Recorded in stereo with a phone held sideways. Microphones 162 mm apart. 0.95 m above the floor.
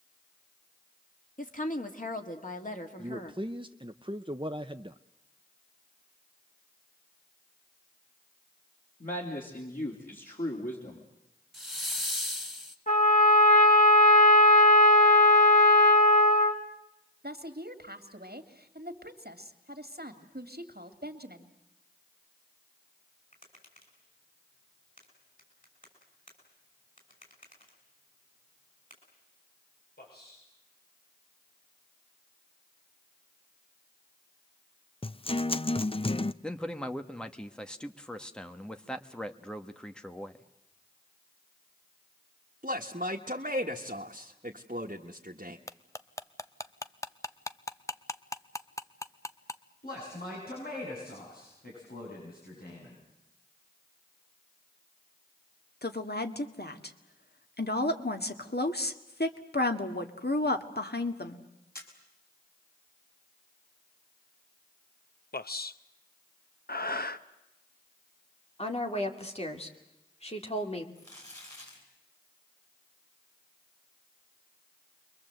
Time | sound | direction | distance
1.4 | a woman speaking | 55° left (ahead or behind) | 2 m
3.0 | a man speaking | 30° right (ahead or behind) | 0.6 m
9.0 | a man speaking | 55° left (ahead or behind) | 3 m
11.5 | a hiss | centre (ahead or behind) | 1.5 m
12.9 | a trumpet | 55° left (ahead or behind) | 2 m
17.2 | a woman speaking | 75° right (ahead or behind) | 2 m
23.3 | tapping | 55° left (ahead or behind) | 6 m
30.0 | a man speaking | 80° left | 5.5 m
35.0 | a guitar | 35° left (ahead or behind) | 0.5 m
36.4 | a man speaking | 5° left (ahead or behind) | 1.1 m
42.6 | a man speaking | 65° right (ahead or behind) | 1.4 m
45.7 | cutlery clinking | 20° left (ahead or behind) | 0.6 m
49.8 | a man speaking | 65° left (ahead or behind) | 7 m
55.8 | a woman speaking | 80° left | 1.8 m
61.8 | a camera shutter | 70° left (ahead or behind) | 4.5 m
65.3 | a man speaking | 70° left (ahead or behind) | 0.5 m
66.7 | breathing | 70° left (ahead or behind) | 0.9 m
68.6 | a woman speaking | 40° left (ahead or behind) | 2.5 m
71.0 | crumpling | 20° left (ahead or behind) | 8 m